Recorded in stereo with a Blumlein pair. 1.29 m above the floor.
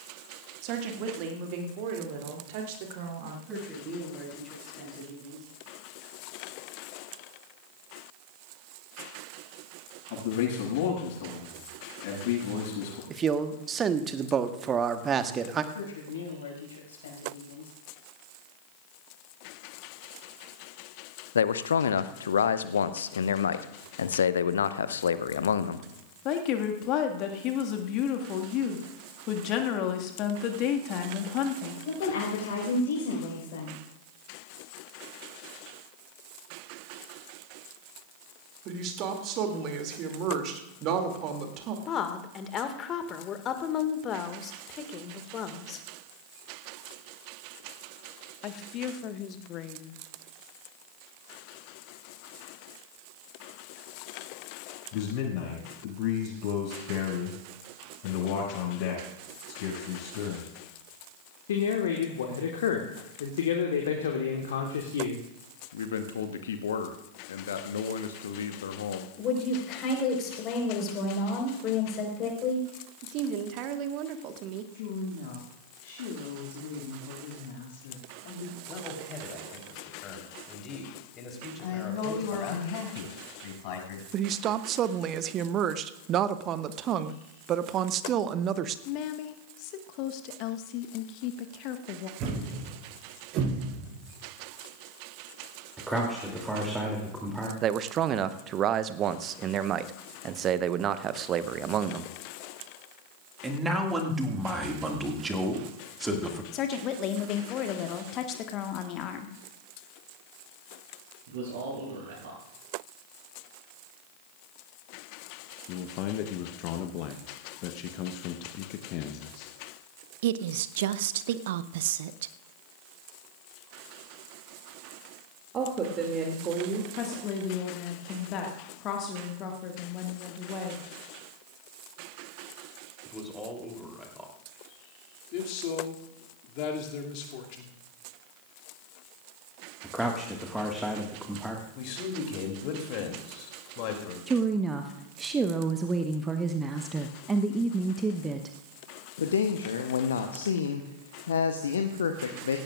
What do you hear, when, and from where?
0.6 s a woman speaking: 40° right, 1.9 m; by 3.4 s 50° right, 3.5 m
3.5 s a woman speaking: 30° right, 7.5 m
10.1 s a man speaking: 50° left, 8 m
13.1 s a man speaking: 25° right, 1.2 m
15.7 s a woman speaking: 65° left, 6 m
21.4 s a man speaking: 65° left, 0.7 m
26.2 s a woman speaking: 40° left, 1.9 m
31.9 s a woman speaking: 50° left, 4.5 m
38.6 s a woman speaking: 40° right, 2.5 m
41.9 s a woman speaking: 30° left, 1.8 m
48.4 s a woman speaking: 35° left, 1.3 m
54.9 s a man speaking: 45° left, 6.5 m
61.5 s a man speaking: 60° left, 1.5 m
65.7 s a man speaking: 65° left, 1.1 m
69.2 s a woman speaking: 35° left, 4.5 m
73.0 s a woman speaking: 40° right, 1.5 m
74.7 s a woman speaking: 55° left, 2.5 m
78.7 s a man speaking: 30° left, 4 m
81.6 s a man speaking: 40° left, 8 m
84.1 s a woman speaking: 30° right, 0.8 m
88.8 s a woman speaking: 40° left, 1.2 m
92.2 s a thud: 40° right, 7 m
95.8 s a man speaking: 10° right, 3 m
97.6 s a man speaking: 30° right, 0.7 m
103.4 s a man speaking: 10° right, 2 m
106.5 s a woman speaking: 35° left, 1.5 m
111.3 s a man speaking: 60° right, 9.5 m
115.7 s a man speaking: 40° left, 1.0 m
120.2 s a woman speaking: 55° right, 0.6 m
125.5 s a woman speaking: 25° right, 2.5 m
127.0 s a woman speaking: 35° left, 1.8 m
133.1 s a man speaking: straight ahead, 3.5 m
135.3 s a man speaking: 45° left, 2.5 m
139.8 s a man speaking: 5° right, 1.8 m
141.8 s a man speaking: 45° left, 2.5 m
144.3 s a woman speaking: 15° right, 0.9 m
149.2 s a man speaking: 65° left, 0.9 m